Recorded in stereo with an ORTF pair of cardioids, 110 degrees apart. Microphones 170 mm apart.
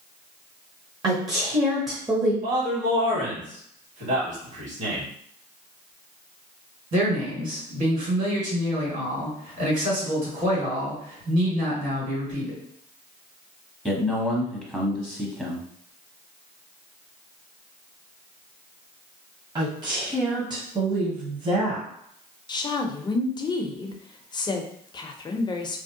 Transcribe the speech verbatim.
I can't believe... Father Lawrence, for that was the priest's name. Their names, being familiar to nearly all, and accessible to quite all, need not now be repeated. Yet no one had come to seek him. I can't believe that. Shall you indeed? Said Catherine very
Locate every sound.
1.0 s a woman speaking: 20° right, 0.7 m
2.4 s a man speaking: 45° right, 1.5 m
6.9 s a man speaking: 50° right, 1.6 m
13.8 s a man speaking: 5° right, 0.7 m
19.6 s a woman speaking: 25° right, 0.9 m
22.5 s a woman speaking: 25° left, 0.5 m